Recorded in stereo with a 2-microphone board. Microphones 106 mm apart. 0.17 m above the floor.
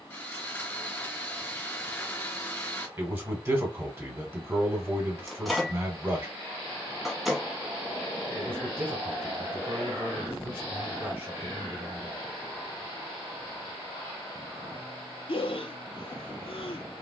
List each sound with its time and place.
0.1 s sawing: 20° left (ahead or behind), 2 m
3.0 s a man speaking: 25° right (ahead or behind), 1.5 m
5.3 s a microwave: centre (ahead or behind), 0.9 m
8.3 s a man speaking: 20° right (ahead or behind), 1.7 m
15.3 s breathing: 65° left (ahead or behind), 0.5 m